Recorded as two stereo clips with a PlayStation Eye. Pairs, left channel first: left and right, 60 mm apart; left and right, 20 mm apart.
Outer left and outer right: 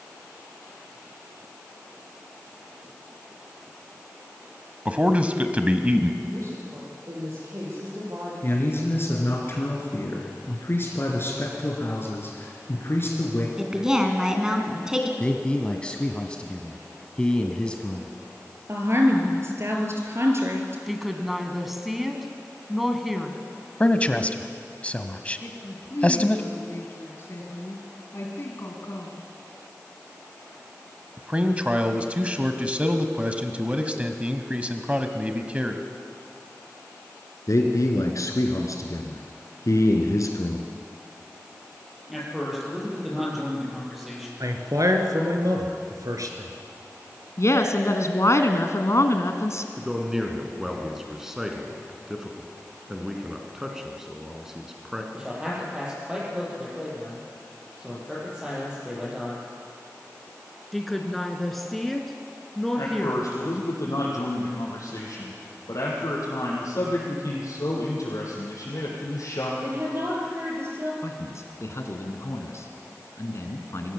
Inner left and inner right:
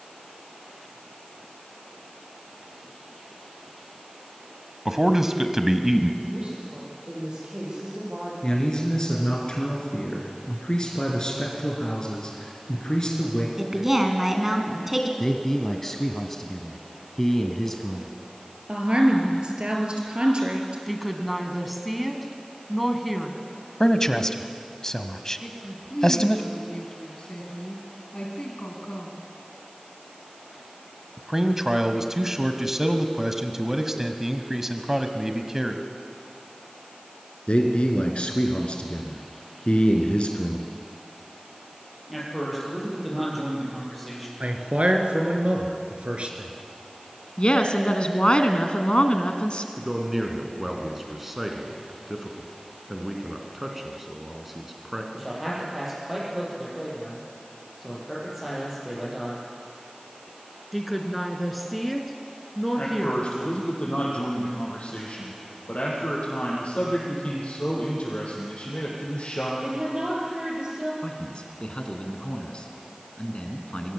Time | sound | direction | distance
4.8 | a man speaking | 20° right (ahead or behind) | 1.2 m
6.2 | a woman speaking | 55° right (ahead or behind) | 8.5 m
8.4 | a man speaking | 40° left (ahead or behind) | 3.5 m
13.6 | a woman speaking | 10° right (ahead or behind) | 2.5 m
15.2 | a man speaking | 15° left (ahead or behind) | 1.3 m
18.7 | a woman speaking | 45° right (ahead or behind) | 3.5 m
20.9 | a woman speaking | centre (ahead or behind) | 1.9 m
23.8 | a man speaking | 25° left (ahead or behind) | 1.1 m
25.4 | a woman speaking | 45° left (ahead or behind) | 2 m
31.2 | a man speaking | 20° right (ahead or behind) | 1.2 m
37.5 | a man speaking | 65° left (ahead or behind) | 2.5 m
42.1 | a man speaking | 5° right (ahead or behind) | 6 m
44.4 | a man speaking | 70° right (ahead or behind) | 3 m
47.4 | a woman speaking | 55° left (ahead or behind) | 1.7 m
49.8 | a man speaking | 10° right (ahead or behind) | 2.5 m
55.1 | a man speaking | 15° right (ahead or behind) | 8 m
60.7 | a woman speaking | centre (ahead or behind) | 2 m
62.8 | a man speaking | 65° left (ahead or behind) | 6.5 m
69.6 | a woman speaking | 45° right (ahead or behind) | 5.5 m
71.0 | a man speaking | 55° left (ahead or behind) | 2.5 m